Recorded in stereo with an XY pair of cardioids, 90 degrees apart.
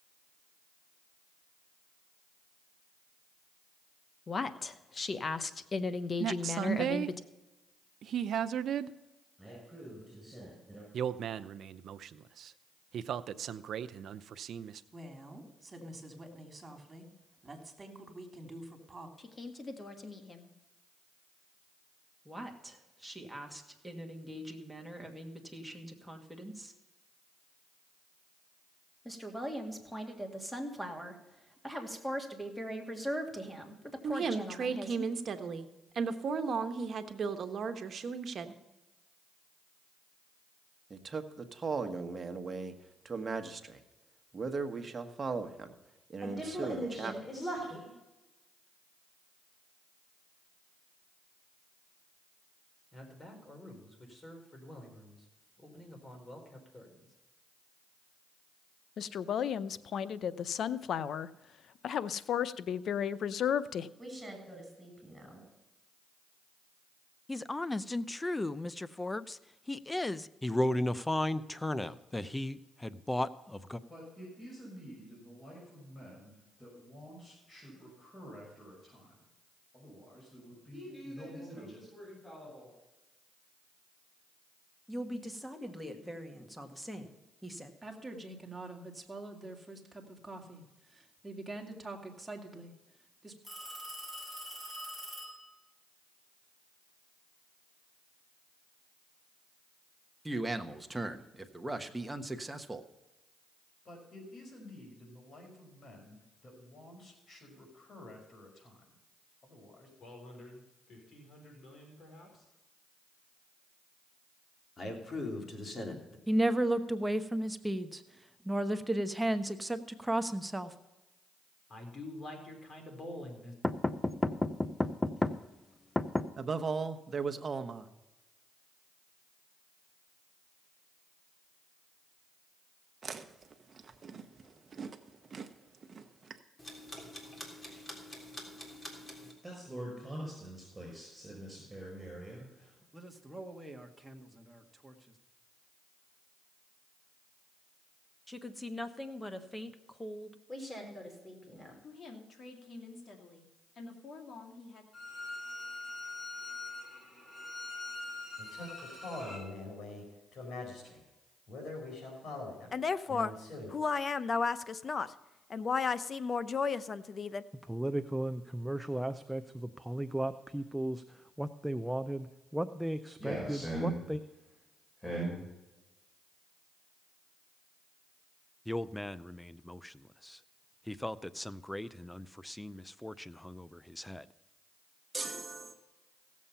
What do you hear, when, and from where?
4.3 s a woman speaking: 35° left, 1.0 m
6.2 s a woman speaking: 65° right, 0.6 m
9.4 s a man speaking: 10° right, 7.5 m
10.9 s a man speaking: 65° right, 0.6 m
14.9 s a woman speaking: 25° right, 3.5 m
19.2 s a woman speaking: 30° left, 1.5 m
22.2 s a woman speaking: straight ahead, 2.5 m
29.1 s a woman speaking: 5° left, 2.5 m
34.0 s a woman speaking: 55° right, 1.4 m
40.9 s a man speaking: 35° right, 1.4 m
46.2 s a woman speaking: 10° left, 3.5 m
52.9 s a man speaking: 25° left, 4.5 m
59.0 s a woman speaking: 65° left, 0.6 m
64.0 s a woman speaking: 10° right, 6.5 m
67.3 s a woman speaking: 15° left, 0.6 m
70.4 s a man speaking: 15° left, 0.7 m
73.9 s a man speaking: 20° left, 7 m
80.7 s a woman speaking: 5° left, 8.5 m
84.9 s a woman speaking: straight ahead, 1.9 m
87.8 s a woman speaking: 15° right, 2.5 m
93.4 s a phone ringing: 15° left, 8.5 m
100.2 s a man speaking: 15° right, 1.2 m
103.8 s a man speaking: 50° left, 5.5 m
110.0 s a man speaking: 55° left, 5 m
114.8 s a man speaking: 35° left, 3 m
116.3 s a woman speaking: 10° right, 1.0 m
121.7 s a man speaking: 45° left, 4 m
123.6 s knocking: 15° left, 0.7 m
126.4 s a man speaking: 40° right, 1.1 m
133.0 s chewing: 40° right, 1.0 m
136.6 s ticking: 20° left, 3.5 m
139.4 s a man speaking: 15° right, 6 m
142.9 s a man speaking: 10° right, 1.7 m
148.3 s a woman speaking: 15° left, 1.3 m
150.5 s a woman speaking: 25° left, 5 m
151.8 s a woman speaking: 50° left, 2.5 m
154.9 s a violin: 20° left, 8.5 m
158.4 s a man speaking: 55° left, 4.5 m
162.7 s a woman speaking: 40° left, 0.7 m
167.5 s a man speaking: 5° right, 0.6 m
173.2 s a man speaking: 15° left, 5.5 m
178.7 s a man speaking: 5° left, 0.5 m
185.1 s a chime: 15° right, 1.9 m